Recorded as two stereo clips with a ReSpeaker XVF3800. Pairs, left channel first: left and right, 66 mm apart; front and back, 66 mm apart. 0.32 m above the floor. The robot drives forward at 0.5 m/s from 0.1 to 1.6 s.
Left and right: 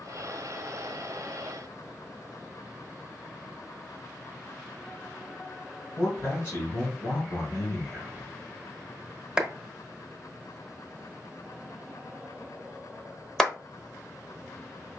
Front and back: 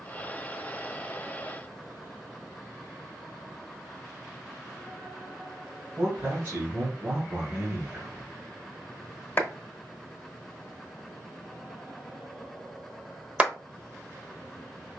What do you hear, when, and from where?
6.0 s a man speaking: 130° left, 1.8 m
9.4 s a clap: 20° right, 1.1 m
13.4 s a clap: 165° left, 0.9 m